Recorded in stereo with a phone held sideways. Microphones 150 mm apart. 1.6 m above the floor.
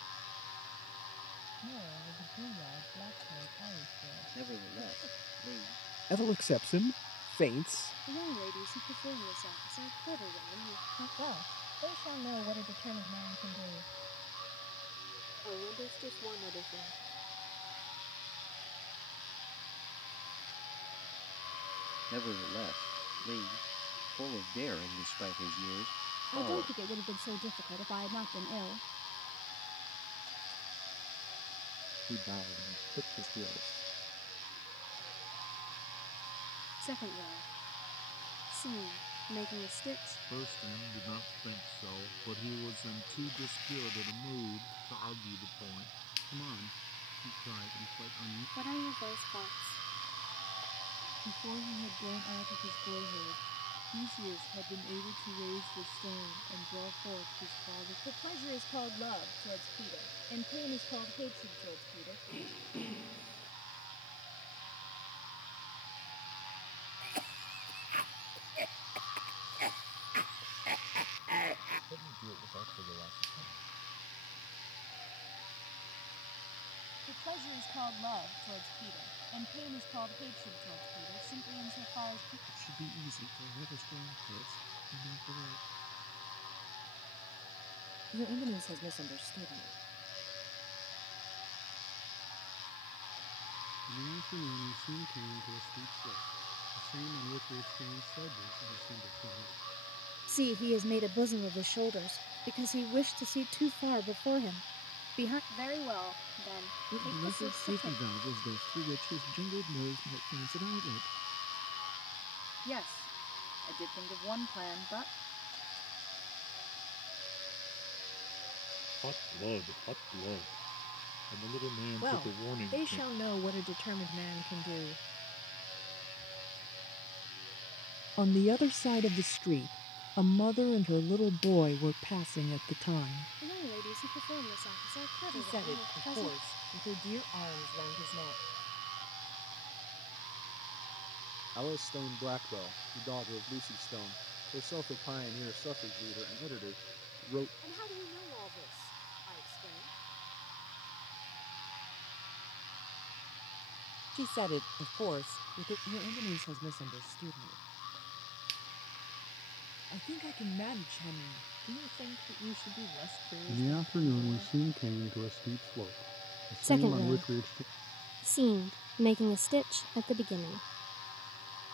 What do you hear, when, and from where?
1.6 s a woman speaking: 30° right (ahead or behind)
4.3 s a man speaking: 85° right
6.1 s a man speaking: 60° left (ahead or behind)
8.1 s a woman speaking: 80° left
11.2 s a woman speaking: 55° right (ahead or behind)
15.4 s a woman speaking: 10° left (ahead or behind)
22.1 s a man speaking: 10° left (ahead or behind)
26.3 s a woman speaking: 40° right (ahead or behind)
32.1 s a man speaking: 45° right (ahead or behind)
36.8 s a woman speaking: 20° left (ahead or behind)
40.3 s a man speaking: 35° left (ahead or behind)
46.3 s a man speaking: centre (ahead or behind)
48.6 s a woman speaking: 10° left (ahead or behind)
51.2 s a woman speaking: 60° right (ahead or behind)
58.0 s a woman speaking: 50° left (ahead or behind)
62.3 s throat clearing: 10° left (ahead or behind)
67.0 s a cough: 65° right (ahead or behind)
71.9 s a man speaking: 60° right (ahead or behind)
77.1 s a woman speaking: 35° right (ahead or behind)
82.5 s a woman speaking: 75° right (ahead or behind)
88.1 s a woman speaking: 50° right (ahead or behind)
93.9 s a man speaking: 70° left (ahead or behind)
100.3 s a woman speaking: 80° right
105.5 s a woman speaking: 10° right (ahead or behind)
106.9 s a man speaking: 80° right
112.7 s a woman speaking: 15° left (ahead or behind)
119.0 s a man speaking: 65° left (ahead or behind)
122.0 s a woman speaking: 55° left (ahead or behind)
128.2 s a woman speaking: 50° left (ahead or behind)
133.4 s a woman speaking: 80° left
135.3 s a woman speaking: 60° left (ahead or behind)
141.6 s a man speaking: 25° right (ahead or behind)
147.6 s a woman speaking: 20° left (ahead or behind)
154.2 s a woman speaking: 35° left (ahead or behind)
155.9 s a woman speaking: 20° left (ahead or behind)
159.9 s a woman speaking: 60° left (ahead or behind)
161.6 s a woman speaking: 35° right (ahead or behind)
163.5 s a man speaking: 25° right (ahead or behind)
166.6 s a woman speaking: 40° right (ahead or behind)